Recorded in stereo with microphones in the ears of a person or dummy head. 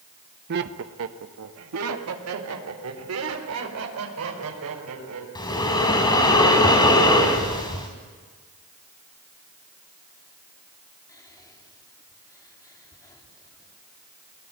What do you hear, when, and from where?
0.5 s laughter: 55° right (ahead or behind), 1.0 m; by 5.2 s 85° right, 6 m
5.3 s breathing: 20° left (ahead or behind), 3.5 m
11.1 s whispering: 20° left (ahead or behind), 3 m